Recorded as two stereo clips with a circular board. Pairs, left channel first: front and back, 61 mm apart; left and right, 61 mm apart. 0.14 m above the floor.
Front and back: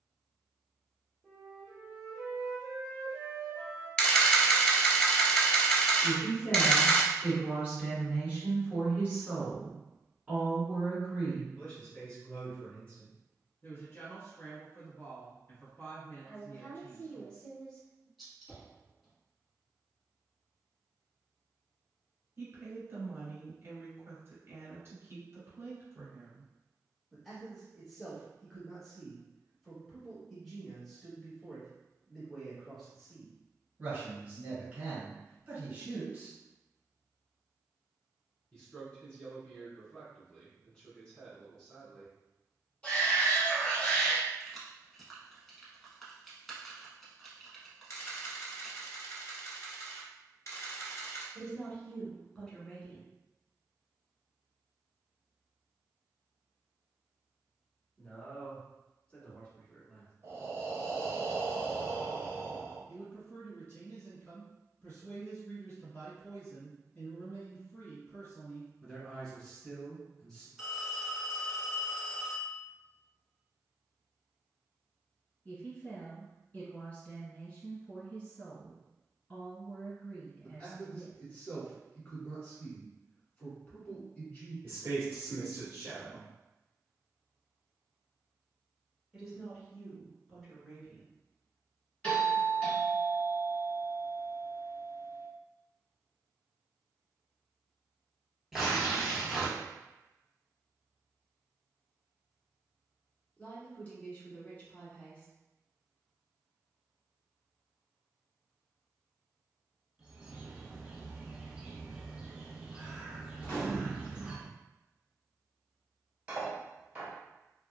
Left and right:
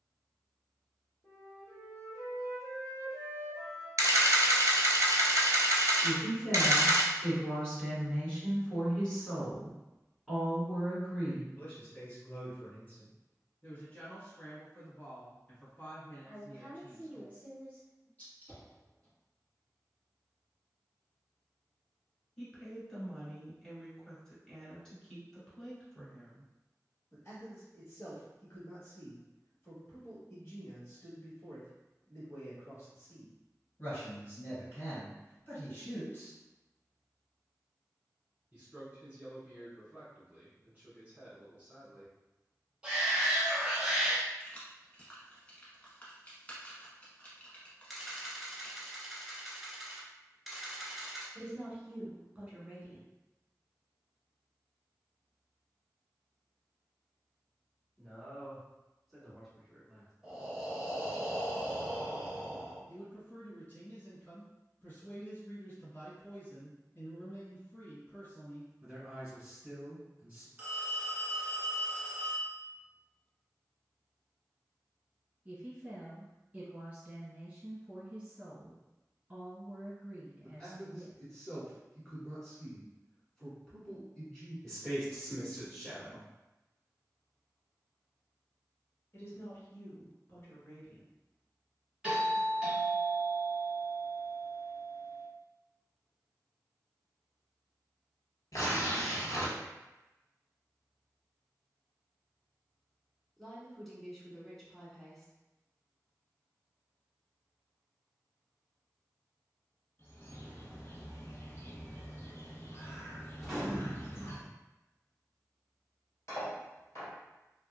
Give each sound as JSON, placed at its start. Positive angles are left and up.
{"t": 1.2, "sound": "a flute", "azimuth_deg": 110, "distance_m": 1.2}
{"t": 4.0, "sound": "a camera shutter", "azimuth_deg": -70, "distance_m": 0.7}
{"t": 6.0, "sound": "a woman speaking", "azimuth_deg": 145, "distance_m": 1.8}
{"t": 11.6, "sound": "a man speaking", "azimuth_deg": 50, "distance_m": 1.9}
{"t": 13.6, "sound": "a woman speaking", "azimuth_deg": 30, "distance_m": 1.7}
{"t": 16.3, "sound": "a woman speaking", "azimuth_deg": -60, "distance_m": 1.3}
{"t": 18.2, "sound": "a gunshot", "azimuth_deg": 100, "distance_m": 1.4}
{"t": 22.4, "sound": "a woman speaking", "azimuth_deg": 170, "distance_m": 1.4}
{"t": 27.1, "sound": "a man speaking", "azimuth_deg": 90, "distance_m": 1.4}
{"t": 33.8, "sound": "a man speaking", "azimuth_deg": 120, "distance_m": 1.9}
{"t": 38.5, "sound": "a man speaking", "azimuth_deg": -60, "distance_m": 1.5}
{"t": 42.8, "sound": "a shout", "azimuth_deg": -40, "distance_m": 1.1}
{"t": 44.4, "sound": "keys jangling", "azimuth_deg": 85, "distance_m": 0.8}
{"t": 47.9, "sound": "a camera shutter", "azimuth_deg": -5, "distance_m": 0.9}
{"t": 51.4, "sound": "a woman speaking", "azimuth_deg": -55, "distance_m": 1.1}
{"t": 58.0, "sound": "a man speaking", "azimuth_deg": 5, "distance_m": 1.2}
{"t": 60.2, "sound": "breathing", "azimuth_deg": -160, "distance_m": 0.7}
{"t": 62.9, "sound": "a man speaking", "azimuth_deg": 40, "distance_m": 2.0}
{"t": 68.8, "sound": "a man speaking", "azimuth_deg": -60, "distance_m": 1.8}
{"t": 70.6, "sound": "a phone ringing", "azimuth_deg": -105, "distance_m": 1.0}
{"t": 75.5, "sound": "a woman speaking", "azimuth_deg": -45, "distance_m": 1.8}
{"t": 80.4, "sound": "a man speaking", "azimuth_deg": 25, "distance_m": 1.5}
{"t": 84.6, "sound": "a man speaking", "azimuth_deg": 165, "distance_m": 1.2}
{"t": 89.1, "sound": "a woman speaking", "azimuth_deg": 100, "distance_m": 1.5}
{"t": 92.0, "sound": "a doorbell", "azimuth_deg": -35, "distance_m": 1.9}
{"t": 98.5, "sound": "tearing paper", "azimuth_deg": 100, "distance_m": 0.9}
{"t": 103.4, "sound": "a woman speaking", "azimuth_deg": 5, "distance_m": 1.1}
{"t": 110.0, "sound": "a bird", "azimuth_deg": 115, "distance_m": 0.7}
{"t": 113.4, "sound": "a gunshot", "azimuth_deg": -5, "distance_m": 1.1}
{"t": 116.3, "sound": "cutlery clinking", "azimuth_deg": 120, "distance_m": 1.5}